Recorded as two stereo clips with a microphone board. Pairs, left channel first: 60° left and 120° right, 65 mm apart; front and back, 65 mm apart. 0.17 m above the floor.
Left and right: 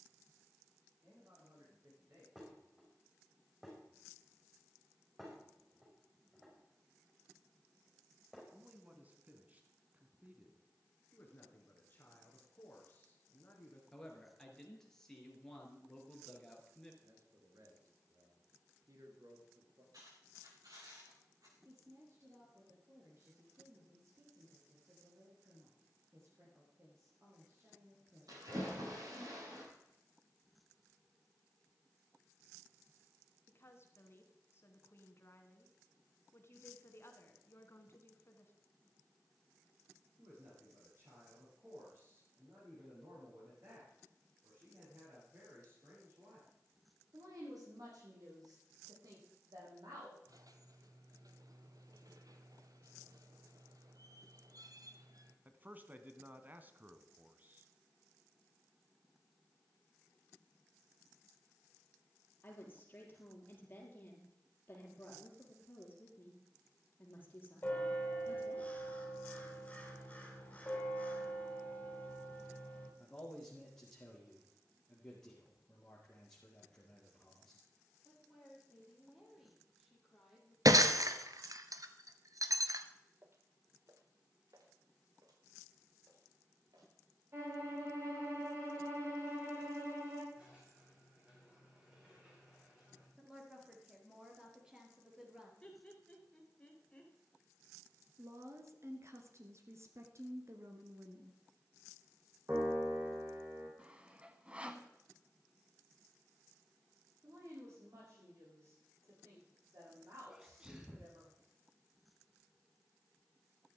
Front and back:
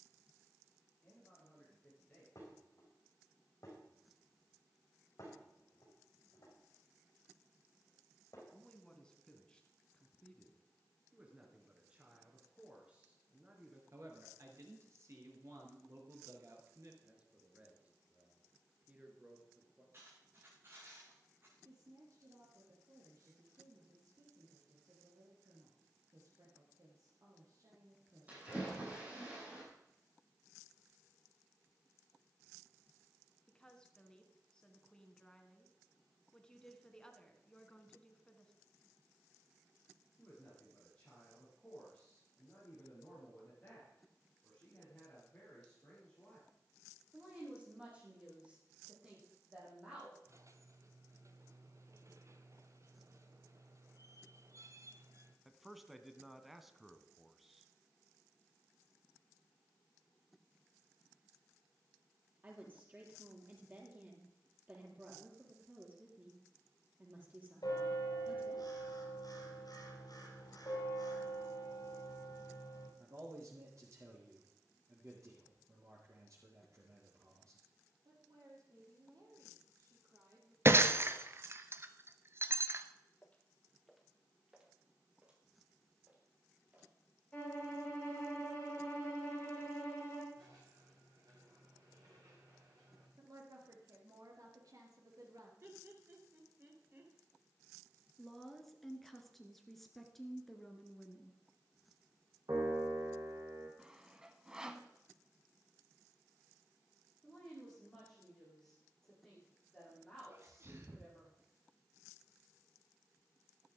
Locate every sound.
1.0 s a man speaking: 80° right, 8 m
2.4 s dishes clattering: 35° right, 7 m
8.5 s a man speaking: 70° right, 2.0 m
11.1 s a man speaking: 110° left, 2.5 m
13.9 s a man speaking: 140° left, 3.5 m
17.0 s a man speaking: 115° right, 3 m
19.9 s cutlery clinking: 130° right, 9 m
21.6 s a woman speaking: 160° right, 4 m
28.3 s a splash: 115° right, 7 m
33.5 s a woman speaking: 70° left, 1.8 m
40.2 s a man speaking: 80° right, 8 m
47.1 s a woman speaking: 110° right, 7 m
50.3 s a squeak: 140° right, 1.0 m
55.5 s a man speaking: 95° right, 1.2 m
62.4 s a woman speaking: 115° left, 5 m
67.6 s a bell: 10° right, 3 m
73.0 s a man speaking: 140° left, 4 m
78.0 s a woman speaking: 155° left, 4.5 m
80.7 s breaking glass: 135° right, 1.0 m
83.2 s footsteps: 65° right, 1.2 m; by 86.9 s 115° right, 6.5 m
87.3 s a violin: 70° right, 6 m
90.3 s a squeak: 170° left, 5 m
93.2 s a woman speaking: 165° left, 4 m
95.6 s laughter: 130° left, 3 m
98.2 s a woman speaking: 90° right, 2.0 m
102.5 s a piano: 165° right, 5 m
103.8 s sawing: 130° right, 1.1 m
107.2 s a woman speaking: 85° right, 9.5 m
110.3 s a sneeze: 170° left, 1.2 m